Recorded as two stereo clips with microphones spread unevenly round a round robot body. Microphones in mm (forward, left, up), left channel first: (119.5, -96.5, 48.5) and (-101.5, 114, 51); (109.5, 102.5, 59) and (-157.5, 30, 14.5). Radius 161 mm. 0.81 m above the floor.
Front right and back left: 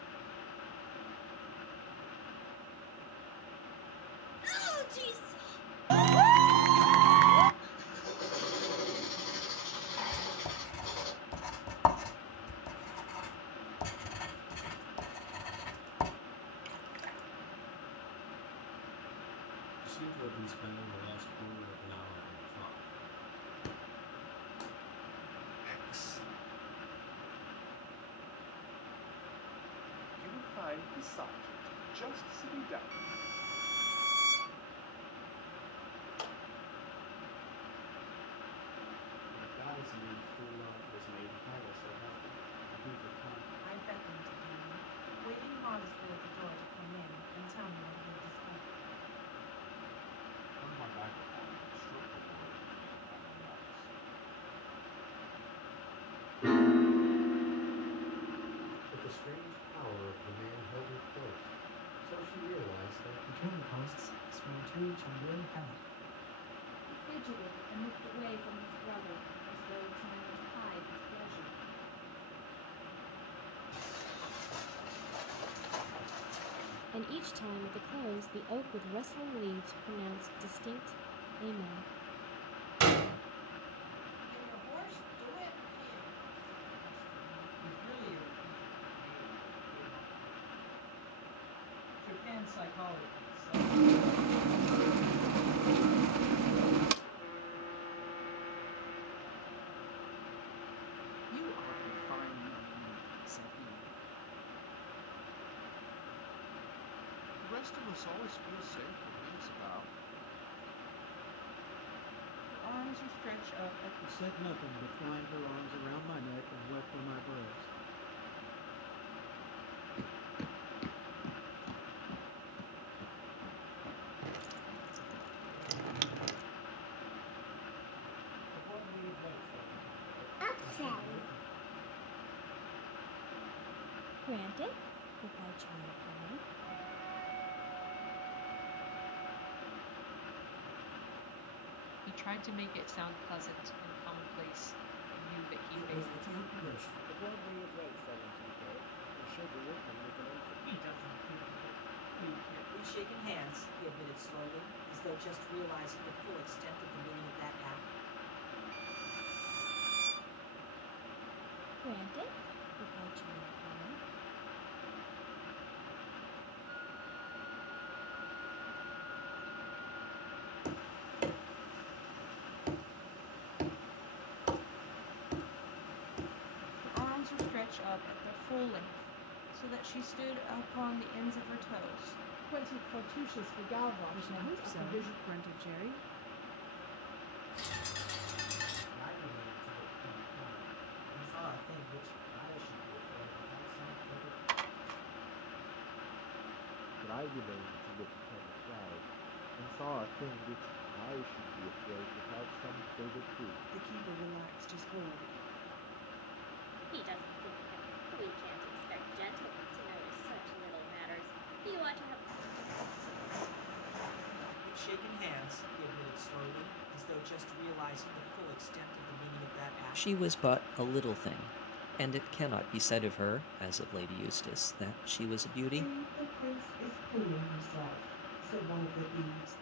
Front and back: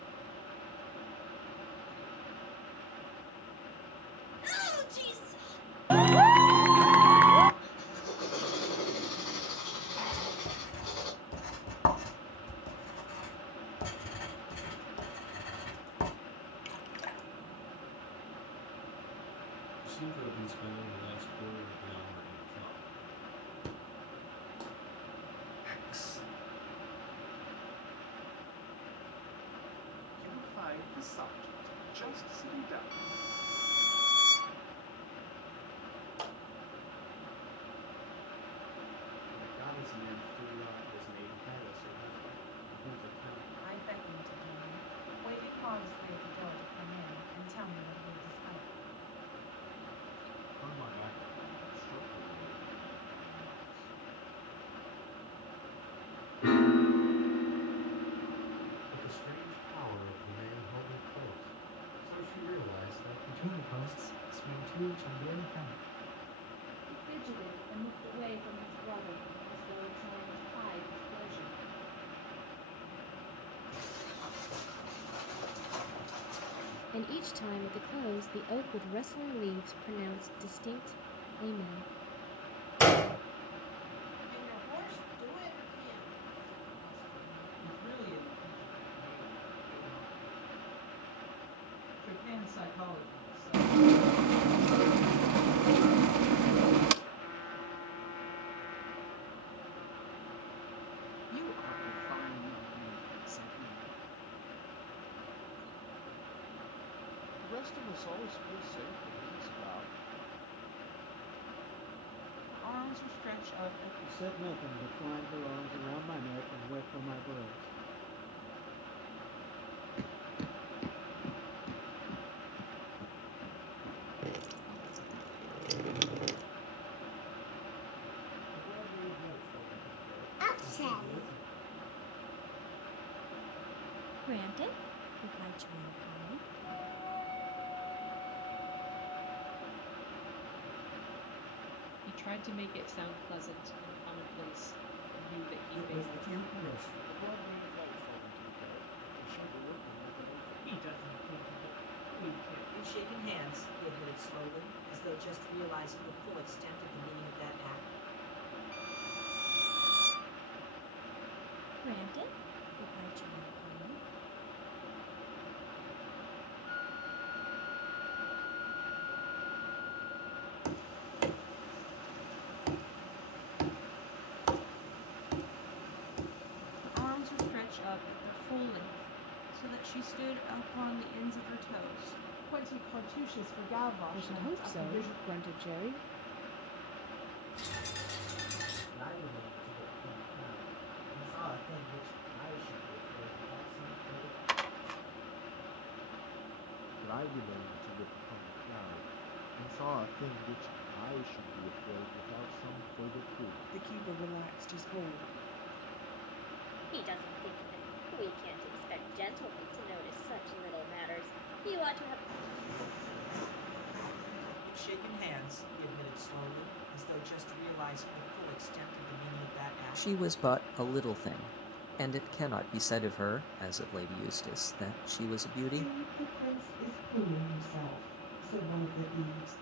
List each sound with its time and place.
4.3 s a shout: 5° left, 3 m; by 5.7 s 5° right, 2.5 m
5.9 s a clap: 115° left, 0.7 m
7.6 s a drill: 20° right, 6 m
10.1 s writing: 40° right, 2 m
16.6 s dripping: 75° left, 1.2 m
19.9 s a man speaking: 45° right, 7 m
23.6 s an explosion: 90° right, 1.8 m
25.6 s whispering: 15° right, 3.5 m
30.2 s a man speaking: 135° right, 2 m
32.9 s a violin: 55° left, 1.4 m
36.2 s a clap: 90° right, 3.5 m
39.3 s a man speaking: 105° right, 2.5 m
43.6 s a woman speaking: 5° left, 4 m
50.6 s a man speaking: 35° right, 6.5 m
56.4 s a piano: 45° left, 2.5 m
58.9 s a man speaking: 10° left, 3.5 m
63.3 s a man speaking: 35° right, 4 m
66.9 s a woman speaking: 100° right, 1.6 m
73.7 s footsteps: 35° right, 8.5 m; by 76.8 s 20° right, 8 m
76.9 s a woman speaking: 75° left, 1.0 m
82.8 s a door slam: 100° left, 2.5 m
84.3 s a woman speaking: 5° right, 4 m
87.6 s a woman speaking: 50° right, 4.5 m
93.5 s dishes clattering: 175° left, 0.9 m
97.0 s a trumpet: 30° left, 3 m
101.3 s a woman speaking: 25° right, 1.3 m
107.4 s a man speaking: 65° right, 1.3 m
112.5 s a woman speaking: 10° left, 1.6 m
114.0 s a man speaking: 85° right, 0.9 m
120.0 s footsteps: 165° left, 0.9 m; by 125.2 s 25° right, 5 m
124.2 s dripping: 125° left, 0.7 m
128.5 s a man speaking: 25° right, 7.5 m
130.4 s a child speaking: 40° left, 0.7 m
134.3 s a woman speaking: 155° right, 0.8 m
136.6 s a flute: 85° left, 0.8 m
142.1 s a woman speaking: 55° right, 1.4 m
145.7 s a woman speaking: 5° right, 7.5 m
147.1 s a man speaking: 15° left, 1.2 m
150.7 s a woman speaking: 25° right, 7.5 m
152.7 s a man speaking: 30° right, 8.5 m
158.7 s a violin: 115° left, 1.4 m
161.8 s a woman speaking: 155° right, 1.1 m
166.6 s a flute: 95° left, 1.8 m
170.7 s tapping: 160° right, 1.6 m
176.8 s a woman speaking: 30° right, 1.6 m
182.5 s a woman speaking: 10° left, 1.2 m
184.1 s a woman speaking: 140° left, 0.7 m
187.5 s a bird: 45° right, 2.5 m
188.9 s a man speaking: 70° right, 4 m
194.5 s dishes clattering: 105° left, 0.6 m
197.0 s a man speaking: 40° left, 0.6 m
203.7 s a woman speaking: 80° left, 1.6 m
206.9 s a woman speaking: 80° left, 2 m
212.3 s footsteps: 60° right, 3 m; by 214.5 s 40° right, 3.5 m
214.6 s a man speaking: 15° right, 2.5 m
219.9 s a man speaking: 70° right, 0.5 m
225.8 s a woman speaking: 20° right, 3.5 m